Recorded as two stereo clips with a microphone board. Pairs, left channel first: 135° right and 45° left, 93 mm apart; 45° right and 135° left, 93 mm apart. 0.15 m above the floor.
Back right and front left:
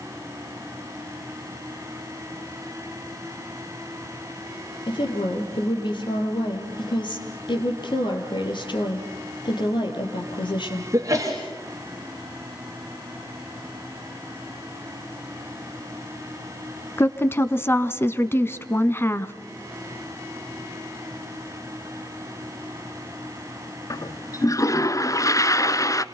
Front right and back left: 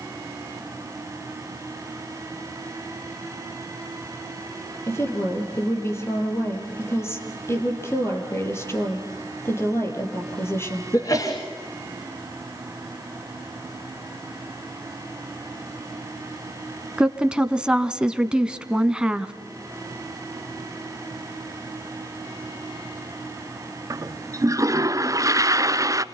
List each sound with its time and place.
4.9 s a woman speaking: 105° right, 5 m
10.9 s a sneeze: straight ahead, 3 m
17.0 s a woman speaking: 155° right, 1.1 m
23.9 s a toilet flushing: straight behind, 0.7 m